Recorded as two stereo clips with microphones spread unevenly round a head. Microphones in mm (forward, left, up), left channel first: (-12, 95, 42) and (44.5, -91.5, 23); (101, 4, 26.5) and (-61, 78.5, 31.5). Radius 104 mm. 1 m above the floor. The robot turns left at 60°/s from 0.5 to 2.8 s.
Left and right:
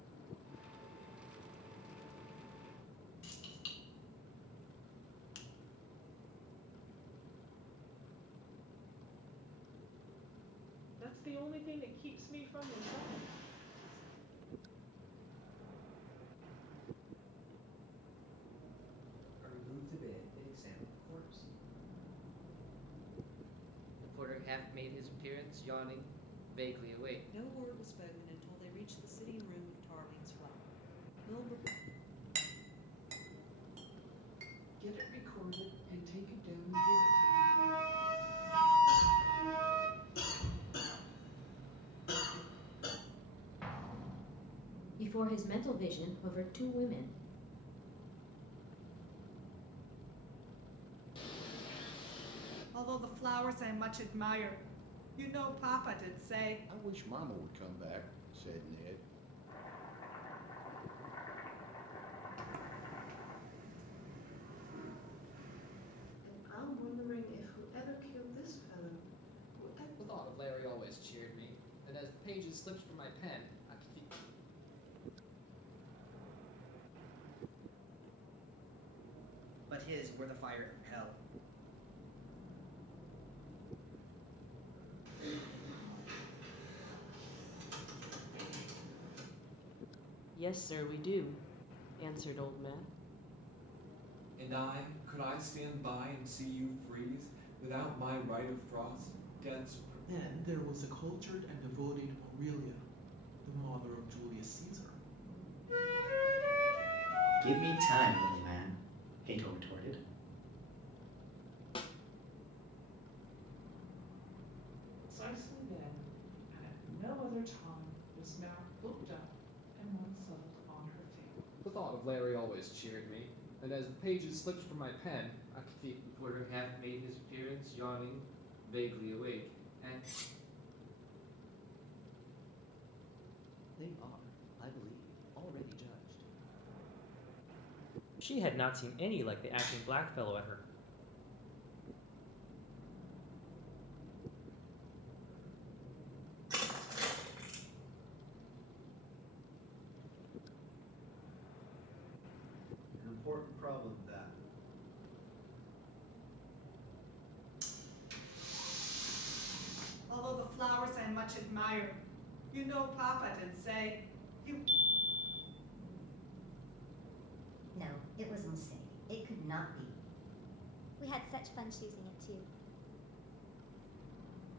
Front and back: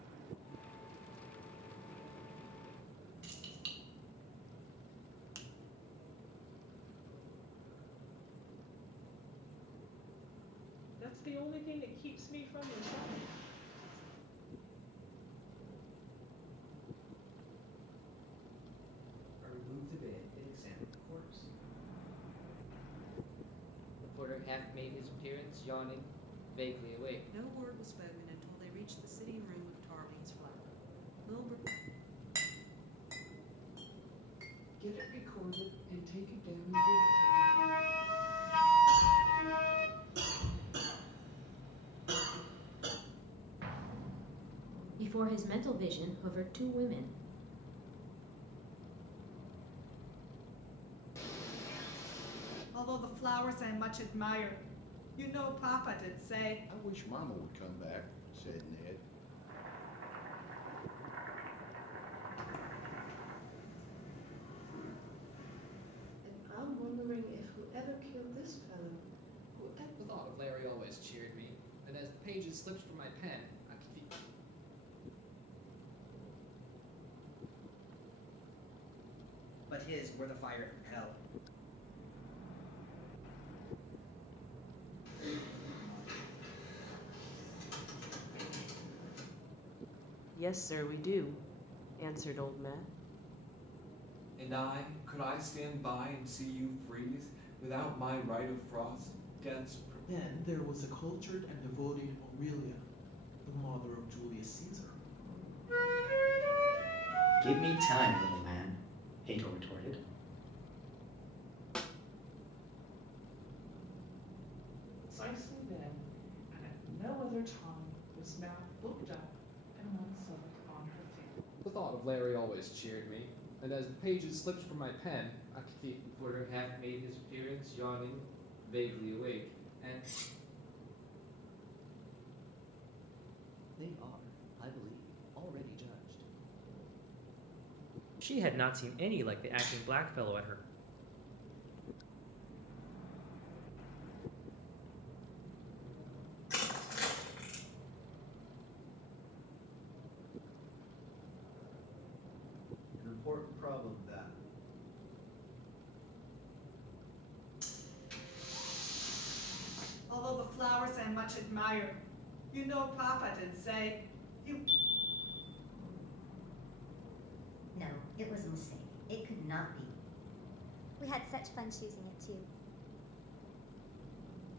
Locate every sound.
3.2 s keys jangling: 135° left, 1.4 m
5.3 s a finger snap: 80° left, 0.9 m
11.0 s a woman speaking: 5° left, 1.7 m
12.6 s a splash: 125° right, 3.5 m
19.4 s a man speaking: 140° right, 4 m
24.0 s a man speaking: 80° right, 0.8 m
27.3 s a woman speaking: 165° left, 0.8 m
31.7 s a clink: 130° right, 0.8 m
34.8 s a woman speaking: 75° right, 3 m
36.7 s a flute: straight ahead, 2 m
38.9 s a cough: 145° left, 1.9 m
43.6 s an explosion: 165° right, 0.9 m
45.0 s a woman speaking: 155° left, 1.0 m
51.1 s a bird: 45° left, 1.0 m
52.7 s a woman speaking: 50° right, 0.9 m
56.7 s a man speaking: 45° right, 0.7 m
59.5 s chopping: 175° left, 1.0 m
62.4 s a sliding door: 60° right, 0.6 m
66.2 s a woman speaking: 115° left, 1.4 m
70.0 s a man speaking: 170° left, 1.2 m
74.1 s a snare drum: 25° left, 1.8 m
79.7 s a man speaking: 60° right, 1.1 m
85.0 s typing on a keyboard: 55° right, 3 m
90.4 s a woman speaking: 45° left, 0.7 m
94.4 s a man speaking: 115° right, 1.9 m
100.1 s a woman speaking: 75° right, 1.6 m
105.7 s a flute: 130° right, 4 m
107.4 s a man speaking: 115° right, 1.6 m
111.8 s a snare drum: 55° left, 0.6 m
115.1 s a woman speaking: 120° right, 4 m
121.7 s a man speaking: 35° left, 0.7 m
126.0 s a man speaking: 120° right, 3 m
130.0 s cutlery clinking: 20° left, 2.5 m
133.8 s a man speaking: 150° left, 0.7 m
138.2 s a man speaking: 165° left, 0.6 m
139.6 s a camera shutter: 175° left, 2 m
146.5 s crushing: 5° right, 2.5 m
153.0 s a man speaking: 60° right, 3 m
157.6 s breathing: 110° right, 1.3 m
160.1 s a woman speaking: 50° right, 2.5 m
164.7 s a chime: 125° right, 0.8 m
167.8 s a woman speaking: 5° right, 2.0 m
171.0 s a woman speaking: 40° left, 0.8 m